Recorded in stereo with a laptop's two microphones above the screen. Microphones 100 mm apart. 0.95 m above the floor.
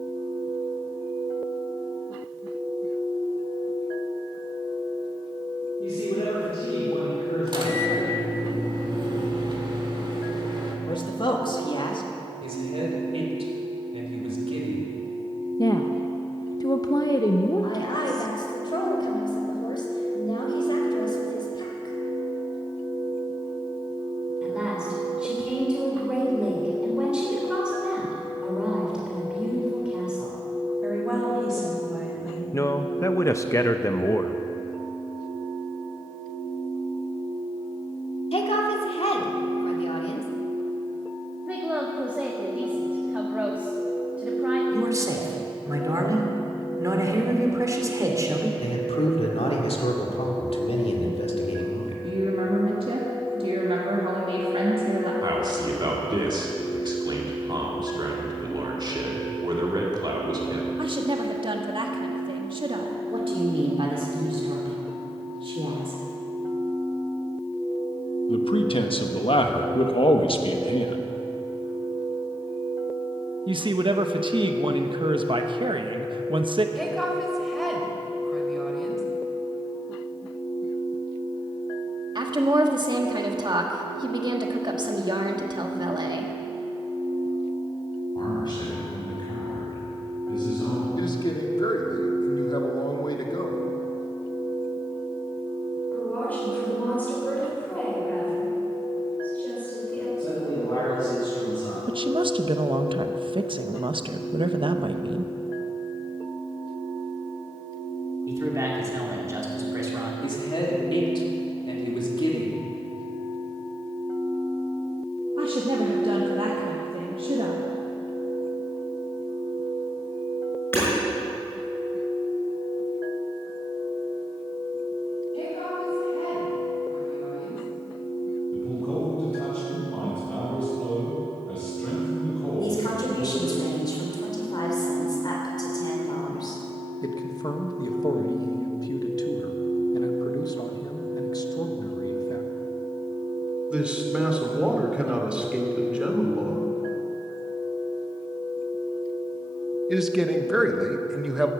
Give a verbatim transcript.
You see, whatever fatigue one incurs by where's the folks? He asked. His head ached, and he was giddy. Now, to apply it in more case. Aye, aye, that's the troll coming, said the horse, and now he's after us with his pack. At last, she came to a great lake, and when she had crossed that, arrived at a beautiful castle. Very well, he said quietly. No, that would have scattered them more. Take off his head, cried the audience. Make love prosaically decent, how gross. To deprive you are safe, my darling. Not a hair of your precious head shall be. They had proved a naughty historical problem to many in the investigating mind. Do you remember, Mitya? Do you remember how we made friends in the lab? I'll see about this, exclaimed Palm, striding to the large shed where the red cloud was kept. I should never have done for that kind of thing, should I? What do you mean by this new story? She asked. The pretense of the latter would always be at hand. You see, whatever fatigue one incurs by carrying, one sick. Take off his head, cried the audience. After more of the same kind of talk, he began to cook up some yarn to tell the valet. Farmer said it wouldn't be hard. This is all. It is getting very late, and you have a long way to go. We're watching for the monster bird of prey, rather. It's just a field. Suddenly, the wireless instruments on. But she must have been a long time fixing the mustard, whatever that might mean. He threw back his helmet just as Chris Rock. His head ached, and he was giddy. I should never have done for that kind of thing, should I? Take off his head, the cold detachment finds hours flow as strength in the cold. These contributions range from twenty-five cents up to ten dollars. It confirmed the authority he imputed to her, and it produced on him an extraordinary effect. This mass of water cannot escape the general law. It is getting very late, and you have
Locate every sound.
5.8 s a man speaking: 75° left (ahead or behind), 2.5 m
7.5 s a microwave: 50° right (ahead or behind), 1.9 m
10.8 s a man speaking: 50° left (ahead or behind), 2.0 m
12.4 s a man speaking: 70° right (ahead or behind), 3 m
15.6 s a woman speaking: 40° left (ahead or behind), 0.8 m
17.6 s a woman speaking: 50° left (ahead or behind), 3.5 m
24.4 s a woman speaking: 10° right (ahead or behind), 3.5 m
30.8 s a woman speaking: 10° right (ahead or behind), 5.5 m
32.5 s a man speaking: 30° left (ahead or behind), 0.5 m
38.3 s a woman speaking: 80° left, 2.0 m
41.5 s a woman speaking: 15° right (ahead or behind), 1.7 m
44.7 s a man speaking: 35° right (ahead or behind), 2.5 m
48.6 s a man speaking: 85° left, 2 m
52.0 s a woman speaking: 65° right (ahead or behind), 2 m
55.2 s a man speaking: 45° right (ahead or behind), 1.8 m
60.8 s a woman speaking: 55° right (ahead or behind), 1.9 m
63.1 s a woman speaking: 60° right (ahead or behind), 2 m
68.3 s a man speaking: 65° left (ahead or behind), 1.2 m
73.5 s a man speaking: 55° right (ahead or behind), 0.9 m
76.8 s a woman speaking: centre (ahead or behind), 3.5 m
82.2 s a woman speaking: 45° right (ahead or behind), 1.3 m
88.2 s a man speaking: 50° left (ahead or behind), 6.5 m
91.0 s a man speaking: 50° left (ahead or behind), 2.0 m
95.9 s a woman speaking: 15° left (ahead or behind), 4 m
100.2 s a man speaking: 35° left (ahead or behind), 6.5 m
101.9 s a woman speaking: 55° right (ahead or behind), 0.8 m
108.3 s a man speaking: 30° right (ahead or behind), 2.5 m
110.2 s a man speaking: 55° left (ahead or behind), 2.5 m
115.4 s a woman speaking: 60° right (ahead or behind), 1.4 m
120.7 s hammering: 25° left (ahead or behind), 6 m
125.3 s a woman speaking: 75° left (ahead or behind), 5 m
128.5 s a man speaking: 20° left (ahead or behind), 4.5 m
132.6 s a woman speaking: 45° left (ahead or behind), 3 m
137.0 s a man speaking: 40° left (ahead or behind), 1.3 m
143.7 s a man speaking: 10° right (ahead or behind), 2.5 m
149.9 s a man speaking: 5° right (ahead or behind), 1.1 m